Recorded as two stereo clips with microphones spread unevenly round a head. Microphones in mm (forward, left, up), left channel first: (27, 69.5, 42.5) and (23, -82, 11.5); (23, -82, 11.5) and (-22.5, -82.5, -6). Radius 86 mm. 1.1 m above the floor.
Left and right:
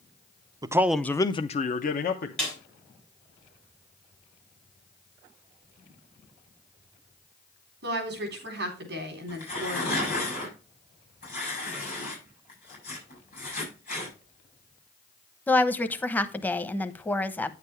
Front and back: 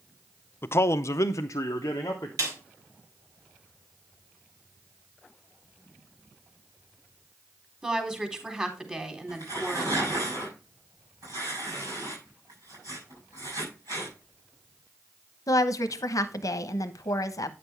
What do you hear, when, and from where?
0.6 s a man speaking: 50° right, 0.6 m; by 2.3 s 60° left, 1.1 m
2.4 s a snare drum: 175° left, 3.5 m
7.8 s a woman speaking: 110° right, 3.5 m
9.3 s tearing paper: 140° left, 6.5 m
15.5 s a woman speaking: 5° left, 0.9 m